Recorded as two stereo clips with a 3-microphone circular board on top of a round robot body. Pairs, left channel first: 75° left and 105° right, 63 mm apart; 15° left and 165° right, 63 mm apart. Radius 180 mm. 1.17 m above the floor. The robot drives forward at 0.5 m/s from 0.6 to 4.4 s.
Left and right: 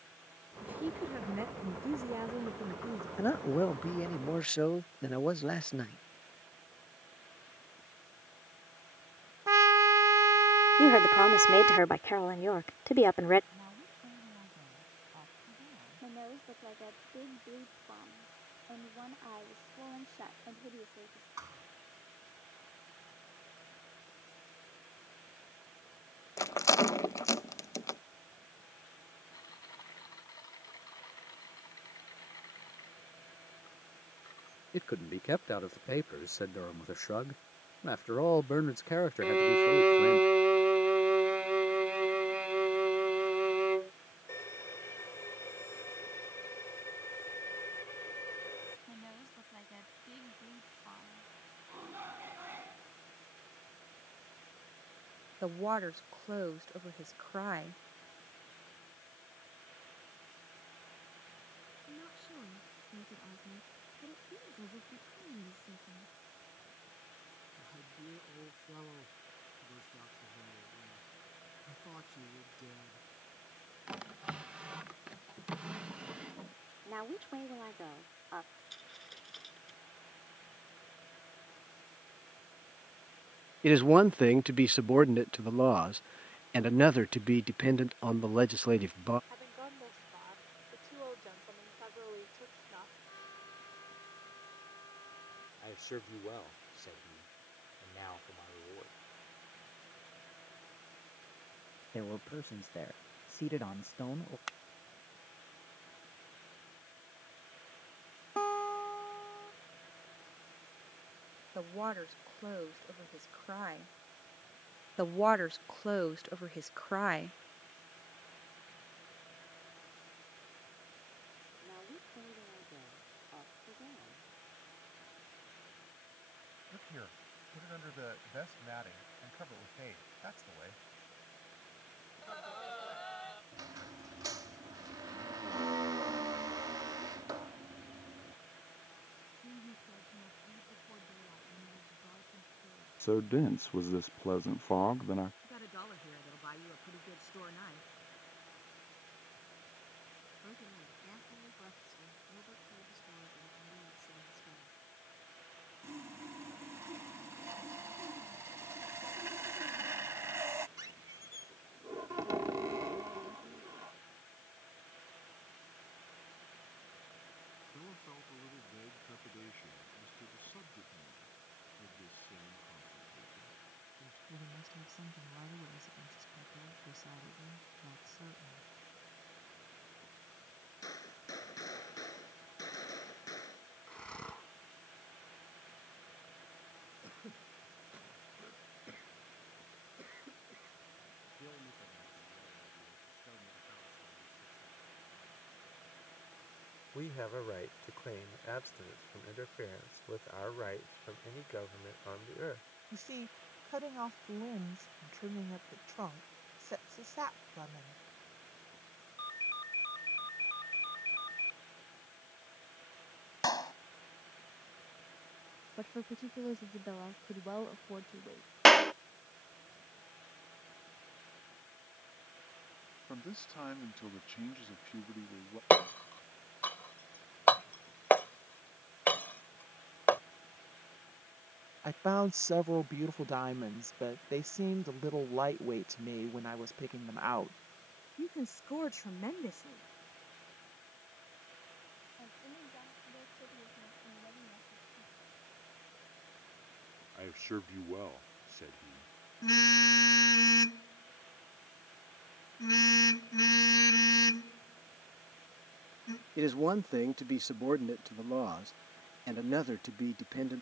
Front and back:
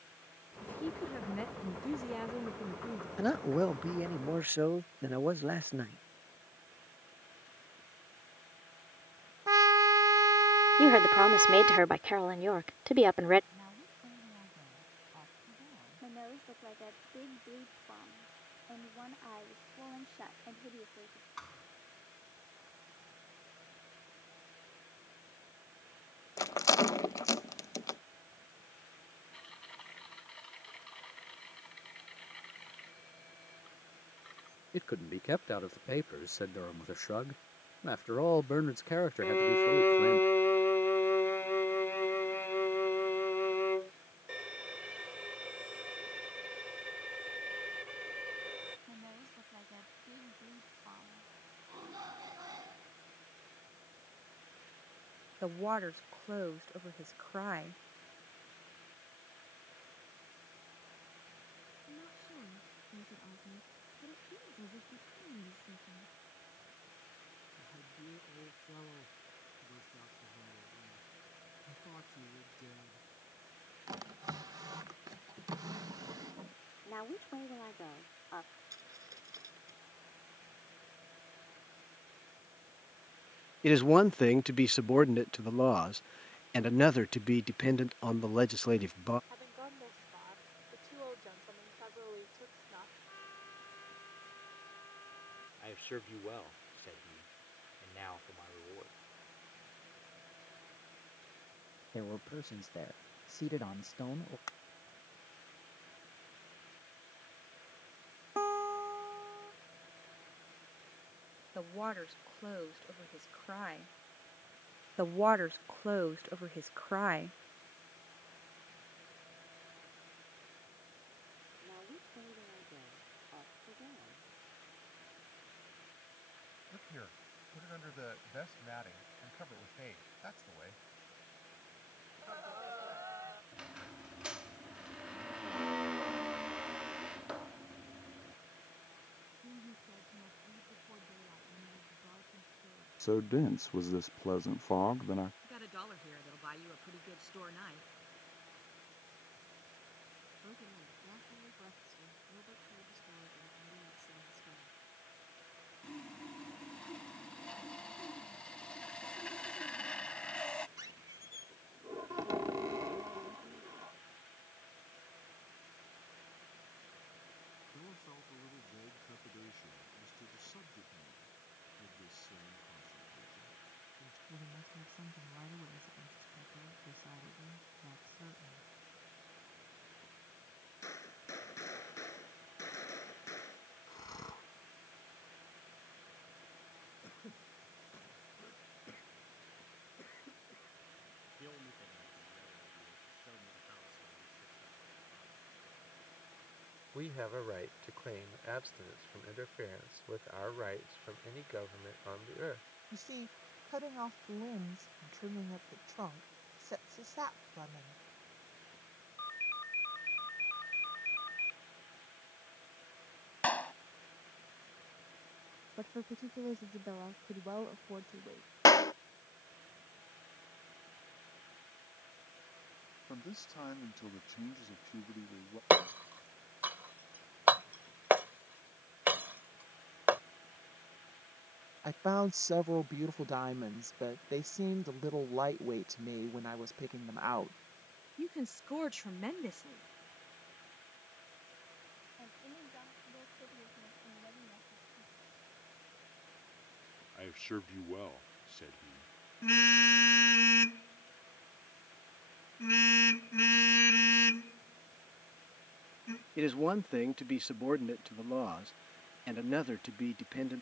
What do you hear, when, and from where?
0.6 s a woman speaking: 45° right; by 3.1 s 100° right
3.2 s a man speaking: 95° left; by 6.0 s 145° left
9.5 s a trumpet: 140° right
10.8 s a woman speaking: 125° left
13.5 s a woman speaking: 100° right
16.0 s a woman speaking: 90° right
21.4 s a thud: 70° right
26.4 s a rattle: 40° left
29.3 s typing on a keyboard: 90° left
34.7 s a man speaking: 45° left
39.2 s a violin: 35° right
44.3 s a violin: 120° left
48.9 s a woman speaking: 165° left
51.7 s a shout: 160° right
55.4 s a woman speaking: 125° right
61.9 s a woman speaking: 20° right
67.6 s a man speaking: 20° right
73.9 s a drawer: straight behind
76.8 s a woman speaking: 40° right
78.7 s a dropped coin: 165° left
83.6 s a man speaking: 55° right
89.3 s a woman speaking: 140° right
93.1 s a trumpet: 60° left
95.6 s a man speaking: 75° left
101.9 s a man speaking: 25° left
104.5 s crushing: 15° right
108.4 s a guitar: 145° left
111.5 s a woman speaking: 80° right
115.0 s a woman speaking: 165° left
121.6 s a woman speaking: 175° right
126.7 s a man speaking: 65° right
132.1 s laughter: 155° left
133.5 s a squeak: 90° right
139.4 s a woman speaking: 135° left
143.0 s a man speaking: 30° left
145.4 s a man speaking: 115° left
150.4 s a woman speaking: 165° left
155.8 s sawing: 60° right
160.8 s a squeak: 135° right
167.7 s a man speaking: 15° left
174.3 s a woman speaking: 105° right
180.8 s a gunshot: 55° left
183.9 s breathing: straight ahead
187.0 s throat clearing: 40° right
191.4 s a man speaking: 120° left
196.9 s a man speaking: 125° left
202.9 s a woman speaking: 145° right
209.2 s a ringtone: 60° left
213.4 s a clap: 80° left
215.8 s a woman speaking: 165° left
218.7 s a clap: 10° right
223.1 s a man speaking: 5° left
225.7 s hammering: 140° left
231.8 s a woman speaking: 145° right
238.2 s a woman speaking: 110° left
242.2 s a woman speaking: 80° left
247.2 s a man speaking: 65° right
249.4 s a car horn: 60° left
256.4 s a man speaking: 90° right